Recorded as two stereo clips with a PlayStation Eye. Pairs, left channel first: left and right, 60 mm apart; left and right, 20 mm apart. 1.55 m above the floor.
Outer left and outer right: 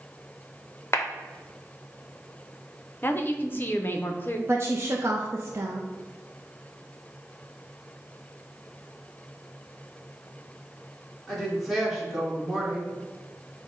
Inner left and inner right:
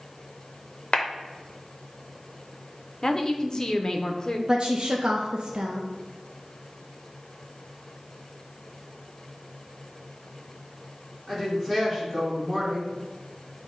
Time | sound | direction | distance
0.9 | a clap | 45° left (ahead or behind) | 0.6 m
3.0 | a woman speaking | 30° left (ahead or behind) | 0.6 m
4.5 | a woman speaking | 45° right (ahead or behind) | 0.5 m
11.3 | a woman speaking | 5° right (ahead or behind) | 1.5 m